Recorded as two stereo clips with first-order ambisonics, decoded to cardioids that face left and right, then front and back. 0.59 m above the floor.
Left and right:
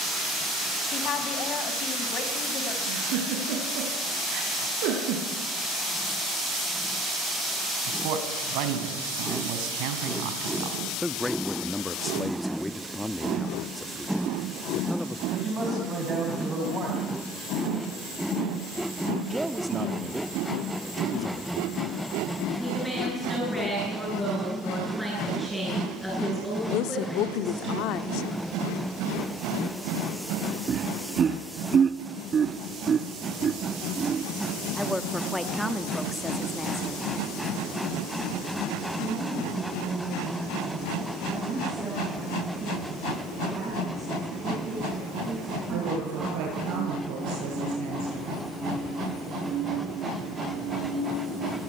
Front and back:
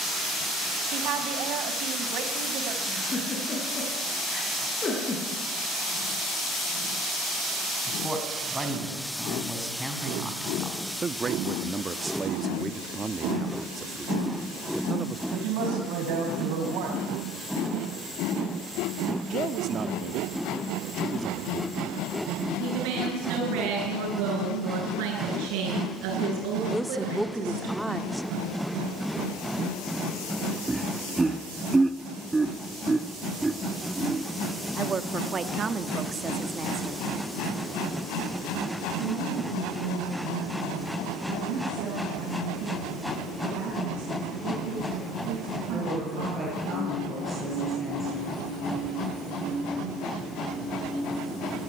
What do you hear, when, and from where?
0.9 s a woman speaking: 140° left, 3.5 m
2.9 s a giggle: 75° right, 7.5 m
7.9 s a man speaking: 95° right, 4.5 m
11.0 s a man speaking: 160° left, 0.5 m
15.3 s a man speaking: 160° right, 4.5 m
19.3 s a man speaking: 170° right, 1.1 m
22.6 s a woman speaking: straight behind, 9.5 m
26.7 s a woman speaking: 90° left, 1.2 m
30.7 s laughter: 115° right, 0.9 m
34.8 s a woman speaking: 165° left, 1.2 m
39.0 s a woman speaking: 160° right, 6.5 m
45.7 s a woman speaking: 100° right, 9.5 m